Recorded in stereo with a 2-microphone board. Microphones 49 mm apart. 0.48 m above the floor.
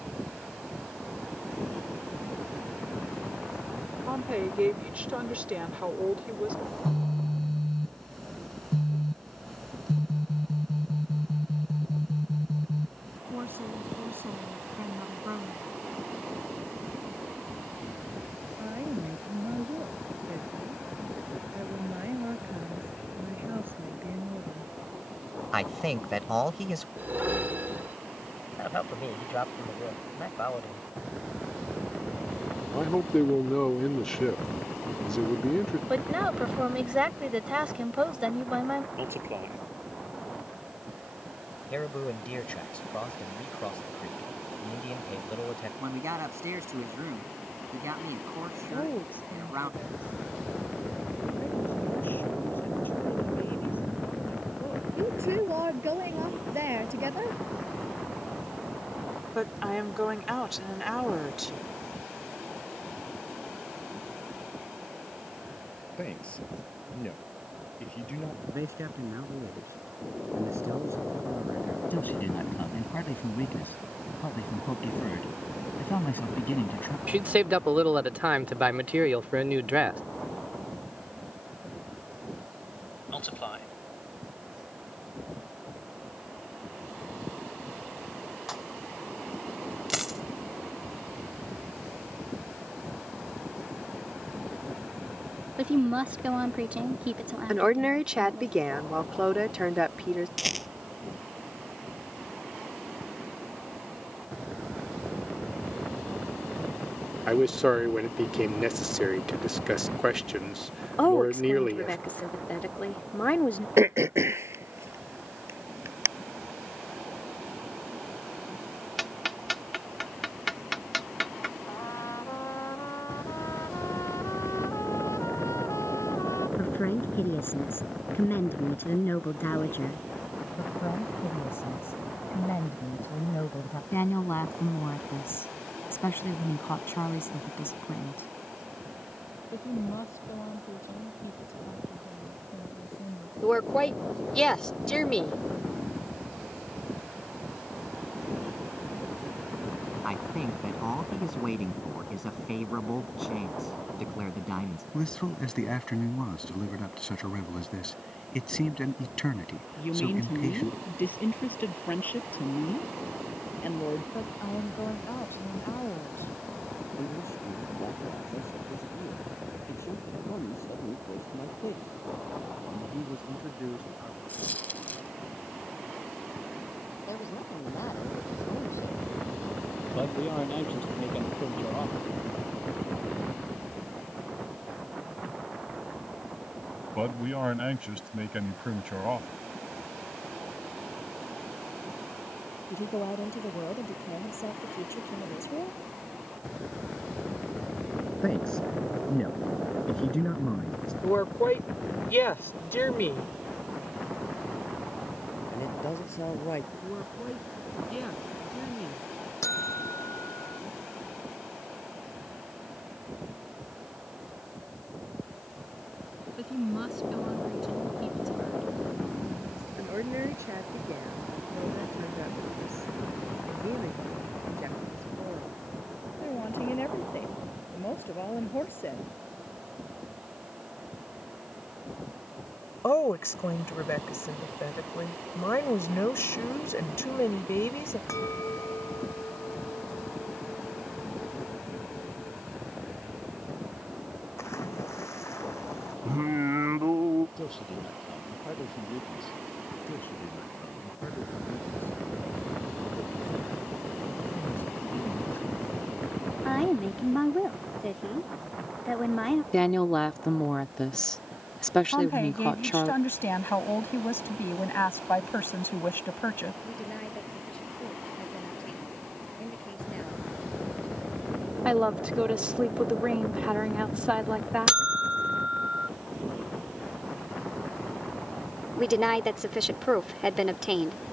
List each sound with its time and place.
4.1 s a woman speaking: 25° right (ahead or behind)
6.7 s a phone buzzing: 10° left (ahead or behind)
13.3 s a woman speaking: 50° right (ahead or behind)
18.6 s a woman speaking: 45° right (ahead or behind)
25.5 s a man speaking: 5° right (ahead or behind)
27.0 s a whoosh: 40° right (ahead or behind)
28.6 s a man speaking: 40° left (ahead or behind)
32.7 s a man speaking: 15° left (ahead or behind)
35.9 s a woman speaking: 20° right (ahead or behind)
38.9 s a man speaking: 55° right (ahead or behind)
41.7 s a man speaking: 25° left (ahead or behind)
45.8 s a man speaking: 70° right (ahead or behind)
48.7 s a woman speaking: 45° left (ahead or behind)
55.0 s a woman speaking: 60° right (ahead or behind)
59.4 s a woman speaking: 5° right (ahead or behind)
66.0 s a man speaking: 25° left (ahead or behind)
68.5 s a man speaking: 70° right (ahead or behind)
71.9 s a man speaking: 40° left (ahead or behind)
77.1 s a man speaking: 30° right (ahead or behind)
83.1 s a man speaking: 30° left (ahead or behind)
88.5 s a pop: 10° right (ahead or behind)
89.9 s a dropped coin: 5° right (ahead or behind)
95.6 s a woman speaking: 25° right (ahead or behind)
97.5 s a woman speaking: 15° right (ahead or behind)
100.4 s a rattle: centre (ahead or behind)
107.3 s a man speaking: 10° right (ahead or behind)
111.0 s a woman speaking: 30° left (ahead or behind)
113.8 s throat clearing: 65° right (ahead or behind)
119.0 s ticking: centre (ahead or behind)
121.7 s a trumpet: 80° left
126.6 s a woman speaking: 50° left (ahead or behind)
130.6 s a woman speaking: 55° left (ahead or behind)
133.9 s a woman speaking: 50° left (ahead or behind)
139.5 s a woman speaking: 70° left (ahead or behind)
143.4 s a woman speaking: 15° left (ahead or behind)
150.0 s a man speaking: 5° right (ahead or behind)
154.9 s a man speaking: 15° left (ahead or behind)
159.8 s a woman speaking: 35° left (ahead or behind)
164.1 s a woman speaking: 50° left (ahead or behind)
167.0 s a man speaking: 70° left (ahead or behind)
172.7 s a man speaking: 25° right (ahead or behind)
174.3 s a dropped coin: 35° left (ahead or behind)
177.1 s a woman speaking: 70° left (ahead or behind)
179.9 s a man speaking: 25° left (ahead or behind)
186.9 s a man speaking: 20° right (ahead or behind)
192.7 s a woman speaking: 65° left (ahead or behind)
198.2 s a man speaking: 15° left (ahead or behind)
201.0 s a woman speaking: 50° left (ahead or behind)
205.5 s a man speaking: 65° left (ahead or behind)
206.8 s a woman speaking: 5° left (ahead or behind)
209.4 s a buzzer: 85° left
216.4 s a woman speaking: 5° right (ahead or behind)
219.8 s a woman speaking: 70° right (ahead or behind)
226.2 s a woman speaking: 45° left (ahead or behind)
232.8 s a woman speaking: 60° left (ahead or behind)
238.1 s a bell: 90° left
244.4 s a splash: 70° left (ahead or behind)
246.1 s singing: 60° right (ahead or behind)
247.4 s a man speaking: 10° left (ahead or behind)
249.9 s a man speaking: 45° left (ahead or behind)
256.4 s a woman speaking: 5° left (ahead or behind)
259.5 s a woman speaking: 15° left (ahead or behind)
261.9 s a woman speaking: 50° left (ahead or behind)
266.6 s a woman speaking: 20° left (ahead or behind)
271.6 s a woman speaking: 25° right (ahead or behind)
274.7 s a buzzer: 20° right (ahead or behind)
278.8 s a woman speaking: 10° right (ahead or behind)